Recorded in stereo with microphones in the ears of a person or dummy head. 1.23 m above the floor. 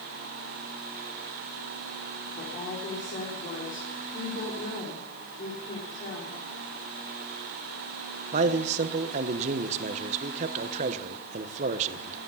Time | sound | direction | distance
2.4 | a woman speaking | 45° left (ahead or behind) | 4 m
8.3 | a man speaking | 45° right (ahead or behind) | 0.9 m